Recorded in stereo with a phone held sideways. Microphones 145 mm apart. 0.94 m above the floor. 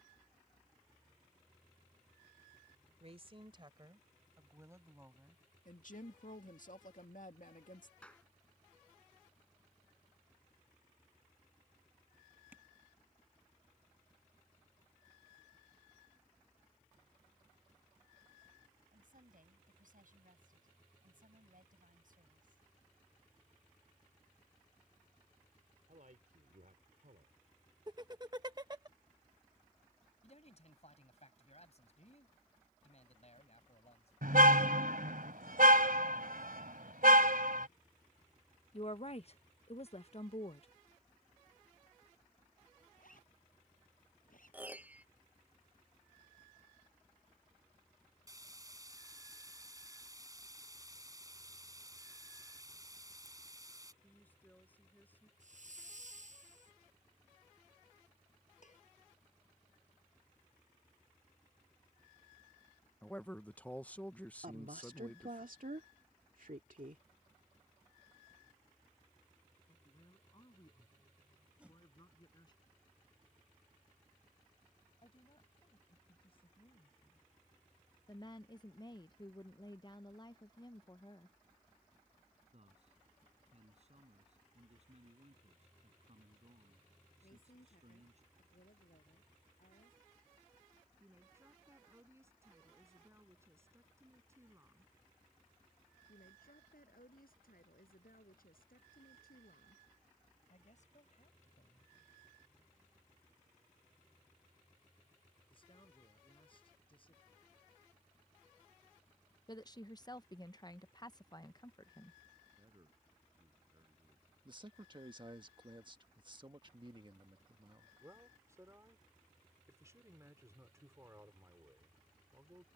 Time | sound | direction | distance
3.0 | a woman speaking | 45° right (ahead or behind) | ?
5.7 | a woman speaking | 65° left (ahead or behind) | ?
8.0 | a clap | 5° left (ahead or behind) | ?
12.5 | tapping | 15° right (ahead or behind) | ?
18.9 | a woman speaking | 70° right (ahead or behind) | ?
25.9 | a man speaking | 70° right (ahead or behind) | ?
27.9 | laughter | 30° right (ahead or behind) | ?
30.2 | a man speaking | 50° left (ahead or behind) | ?
34.2 | a car horn | 80° right | ?
38.7 | a woman speaking | 45° left (ahead or behind) | ?
42.9 | a zipper | 70° left (ahead or behind) | ?
44.5 | a piano | 10° right (ahead or behind) | ?
48.3 | frying | 25° right (ahead or behind) | ?
54.0 | a woman speaking | 10° left (ahead or behind) | ?
55.4 | a hiss | 55° right (ahead or behind) | ?
58.6 | dishes clattering | 55° left (ahead or behind) | ?
63.0 | a man speaking | 10° left (ahead or behind) | ?
64.4 | a woman speaking | 70° right (ahead or behind) | ?
69.7 | a man speaking | 30° left (ahead or behind) | ?
71.6 | a whoosh | 10° right (ahead or behind) | ?
75.0 | a woman speaking | 40° left (ahead or behind) | ?
78.1 | a woman speaking | 30° left (ahead or behind) | ?
82.5 | a man speaking | 50° right (ahead or behind) | ?
87.2 | a woman speaking | 75° left (ahead or behind) | ?
91.0 | a woman speaking | 20° right (ahead or behind) | ?
96.1 | a woman speaking | 80° left | ?
100.5 | a woman speaking | 55° left (ahead or behind) | ?
105.5 | a man speaking | 35° left (ahead or behind) | ?
109.5 | a woman speaking | 30° left (ahead or behind) | ?
112.6 | a man speaking | 30° right (ahead or behind) | ?
114.5 | a man speaking | 35° right (ahead or behind) | ?
118.0 | a man speaking | 20° right (ahead or behind) | ?